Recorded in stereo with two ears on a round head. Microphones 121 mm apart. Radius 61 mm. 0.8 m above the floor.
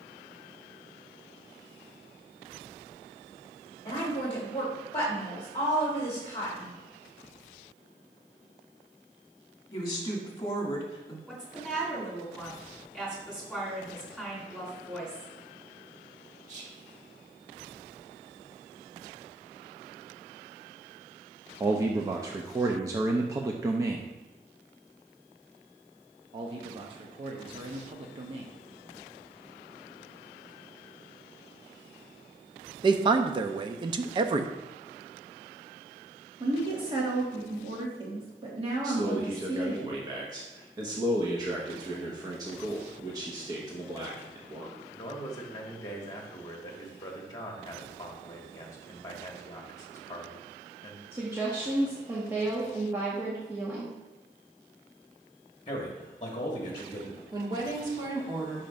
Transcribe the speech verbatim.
And I'm going to work buttonholes all over this cotton. He was stooped forward. What's the matter, little one? Asked the squire in his kind, bluff voice. All LibriVox recordings are in the public domain. All LibriVox recordings are in the public domain. They find their way into everywhere. When we get settled, we can order things, but now I'm Slowly he took out his money bags, and slowly attracted three hundred francs of gold, which he staked in the black and won. Nor was it many days afterward that his brother John had a plot laid against him by Antiochus' party. Suggestions of veiled and vibrant feeling. Harry, like all the educated. When weddings were in order,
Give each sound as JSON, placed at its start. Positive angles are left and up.
{"t": 3.9, "sound": "a woman speaking", "side_deg": 20, "distance_m": 2.0}
{"t": 9.7, "sound": "a woman speaking", "side_deg": 30, "distance_m": 1.9}
{"t": 11.3, "sound": "a woman speaking", "side_deg": -5, "distance_m": 3.0}
{"t": 16.5, "sound": "whispering", "side_deg": -60, "distance_m": 1.7}
{"t": 21.6, "sound": "a man speaking", "side_deg": -25, "distance_m": 0.6}
{"t": 26.3, "sound": "a man speaking", "side_deg": -40, "distance_m": 0.8}
{"t": 32.8, "sound": "a man speaking", "side_deg": -35, "distance_m": 0.6}
{"t": 36.4, "sound": "a woman speaking", "side_deg": -40, "distance_m": 1.6}
{"t": 38.8, "sound": "a man speaking", "side_deg": -30, "distance_m": 1.1}
{"t": 44.9, "sound": "a man speaking", "side_deg": 25, "distance_m": 1.6}
{"t": 51.1, "sound": "a woman speaking", "side_deg": -20, "distance_m": 1.2}
{"t": 55.7, "sound": "a man speaking", "side_deg": 35, "distance_m": 1.3}
{"t": 57.3, "sound": "a woman speaking", "side_deg": -30, "distance_m": 1.7}